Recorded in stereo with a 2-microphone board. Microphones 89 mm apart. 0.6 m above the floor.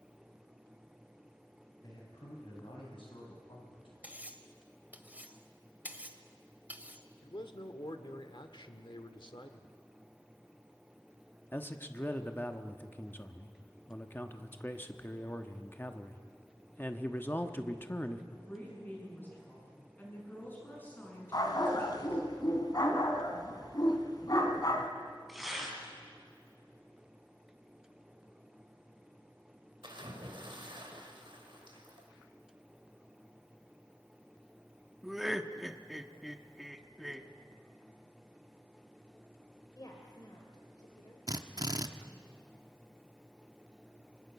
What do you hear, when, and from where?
1.8 s a man speaking: 50° left (ahead or behind), 3.5 m; by 3.9 s 80° left, 4.5 m
4.0 s cutlery clinking: 20° right (ahead or behind), 1.3 m
7.2 s a man speaking: 60° left (ahead or behind), 1.4 m
11.5 s a man speaking: 20° left (ahead or behind), 1.0 m
18.3 s a woman speaking: 20° left (ahead or behind), 7.5 m
21.3 s a dog barking: 50° left (ahead or behind), 2 m
25.3 s tearing paper: centre (ahead or behind), 5 m
29.8 s a splash: 65° right (ahead or behind), 3 m
35.0 s laughter: 5° right (ahead or behind), 1.0 m
39.8 s a woman speaking: 50° left (ahead or behind), 2.5 m
41.3 s a drill: 50° right (ahead or behind), 0.8 m